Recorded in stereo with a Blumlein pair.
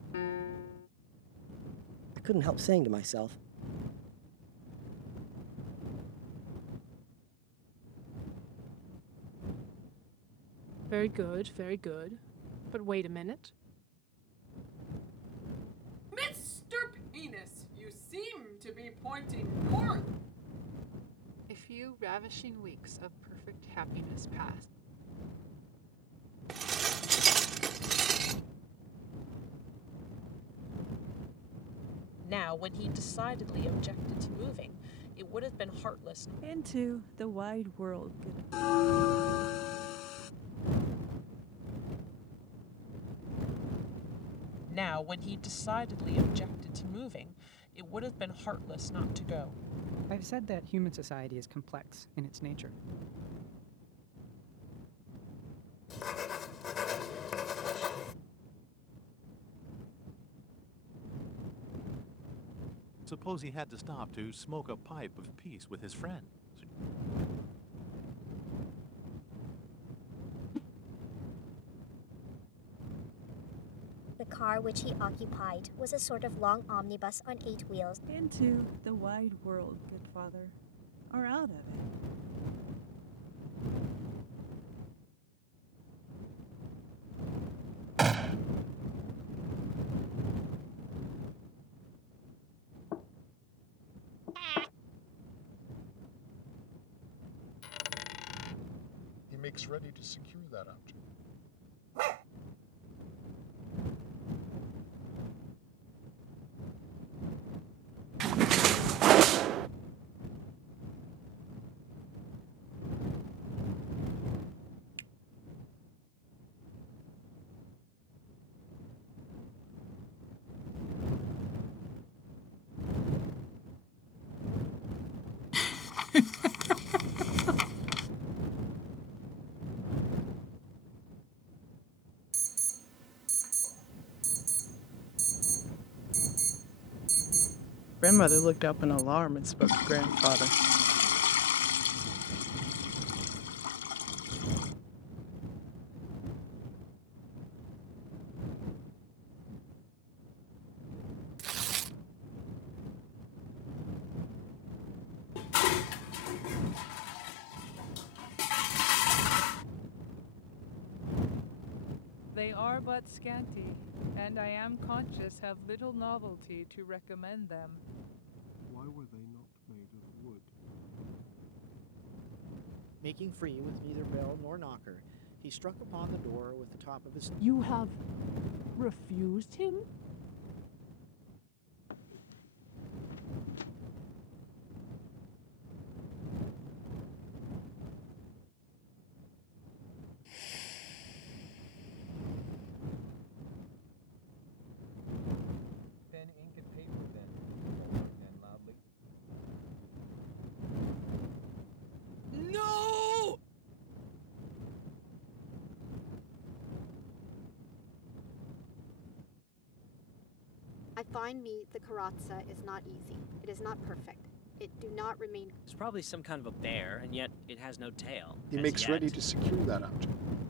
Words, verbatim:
I couldn't help saying to myself, very good, very good. But wait a minute. Mister Penis, you seem to be pointing north. A few ravishing weeks of perfect happiness passed. Now, when he decidedly objected to moving, it would have been heartless. Into the wide world. Now, when he decidedly objected to moving, it would have been heartless not to go. I've said that human society is complex in its nature. Suppose he had to stop to smoke a pipe of peace with his friend. The car which he occupied was a sort of long omnibus on eight wheels. Into the wide world, good father, or out of it. He makes ready to secure that object. Grandmother looked up in alarm and spoke to grandfather. They are but scanty, and I am conscious have little novelty to recommend them. Why were they not made of wood? Making free with neither bell nor knocker, he struck upon the door with the top of his... You have refused him? I find me the carrozza is not easy. It is not perfect. It do not remain... It's probably some kind of a bear, and yet it has no tail. He makes yet. ready to secure that object.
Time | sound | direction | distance
0.1 | a piano | 60° left | ?
2.2 | a man speaking | 50° right | ?
10.9 | a woman speaking | 30° right | ?
16.1 | a shout | 15° right | ?
21.5 | a woman speaking | 55° right | ?
26.5 | dishes clattering | 25° right | ?
32.2 | a woman speaking | 35° left | ?
36.4 | a woman speaking | 25° right | ?
38.5 | a bell | 40° left | ?
44.7 | a woman speaking | 20° left | ?
50.1 | a man speaking | 45° right | ?
55.9 | writing | 25° left | ?
63.1 | a man speaking | 5° right | ?
70.5 | a whoosh | 5° left | ?
74.2 | a woman speaking | 50° left | ?
78.1 | a woman speaking | 65° right | ?
88.0 | a gunshot | 15° right | ?
92.9 | knocking | 30° left | ?
94.3 | breathing | 35° right | ?
97.6 | a dropped coin | 35° left | ?
99.3 | a man speaking | 55° left | ?
102.0 | a dog barking | 50° right | ?
108.2 | a splash | 35° right | ?
115.0 | a finger snap | 70° right | ?
125.5 | a giggle | 15° left | ?
132.3 | an alarm | 20° right | ?
138.0 | a woman speaking | 35° left | ?
139.6 | a toilet flushing | 65° left | ?
151.4 | tearing paper | 30° right | ?
155.3 | dishes clattering | 45° left | ?
162.3 | a woman speaking | 65° left | ?
168.7 | a man speaking | 55° left | ?
173.0 | a man speaking | 60° right | ?
177.4 | a woman speaking | 45° left | ?
181.9 | footsteps | 70° left | ?
190.2 | breathing | 45° left | ?
196.1 | a man speaking | 60° right | ?
202.3 | a shout | 55° right | ?
211.0 | a woman speaking | 25° left | ?
215.7 | a man speaking | 30° left | ?
218.5 | a man speaking | 30° right | ?